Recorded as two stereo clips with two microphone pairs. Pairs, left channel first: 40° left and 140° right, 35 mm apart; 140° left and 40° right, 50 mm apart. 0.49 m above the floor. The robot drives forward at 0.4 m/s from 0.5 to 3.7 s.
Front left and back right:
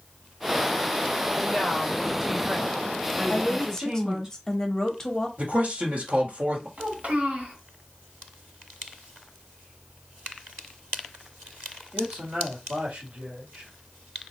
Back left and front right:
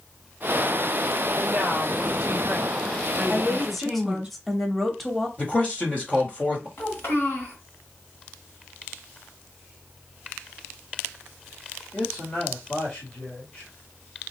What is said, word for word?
I waited six months and then wrote to Walt. The question is called forth. It's enough, I should judge.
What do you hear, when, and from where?
1.4 s a woman speaking: 40° right, 1.7 m; by 4.3 s 95° right, 1.4 m
3.3 s a woman speaking: 40° left, 1.0 m; by 5.3 s 55° left, 1.0 m
5.4 s a man speaking: 165° right, 1.8 m
6.8 s a child speaking: straight behind, 2 m
11.9 s a man speaking: 160° right, 1.9 m